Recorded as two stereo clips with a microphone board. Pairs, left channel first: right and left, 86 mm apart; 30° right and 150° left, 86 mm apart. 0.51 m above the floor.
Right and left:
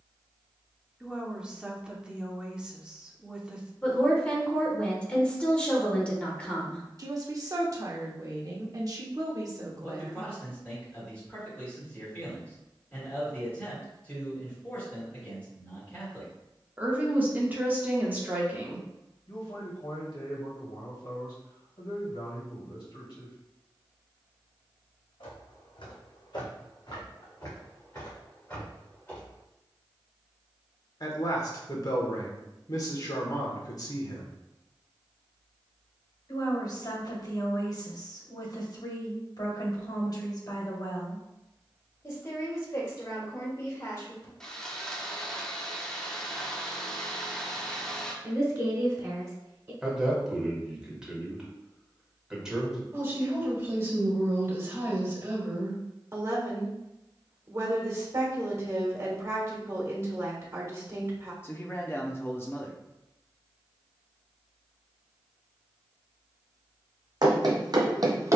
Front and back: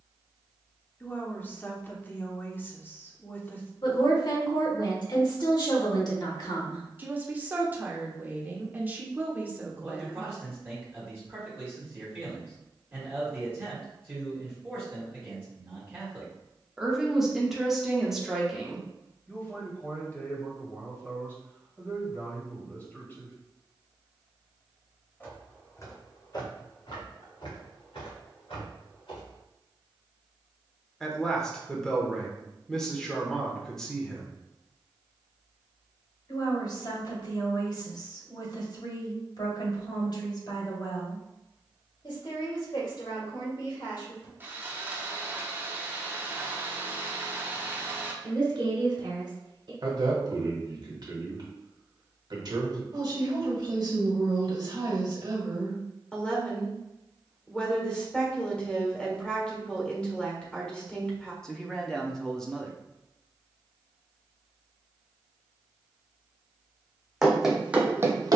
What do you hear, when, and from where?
1.0 s a woman speaking: 20° left, 0.8 m
3.8 s a woman speaking: 15° right, 1.2 m
7.0 s a woman speaking: 90° left, 0.9 m
9.8 s a man speaking: 150° right, 1.7 m
16.8 s a woman speaking: 70° left, 1.0 m
19.3 s a man speaking: 105° right, 1.6 m
25.2 s footsteps: 100° right, 1.5 m; by 29.4 s 20° right, 3.5 m
31.0 s a man speaking: 115° right, 1.0 m
36.3 s a woman speaking: 55° right, 1.8 m
42.0 s a woman speaking: 45° right, 2.0 m
44.4 s sawing: 165° right, 0.7 m
48.2 s a woman speaking: 145° left, 1.7 m
49.8 s a man speaking: 170° left, 1.5 m
52.9 s a woman speaking: 140° left, 1.8 m
56.1 s a woman speaking: 45° left, 1.4 m
61.4 s a man speaking: 110° right, 0.7 m
67.2 s running footsteps: 55° left, 1.1 m; by 68.4 s 130° left, 0.7 m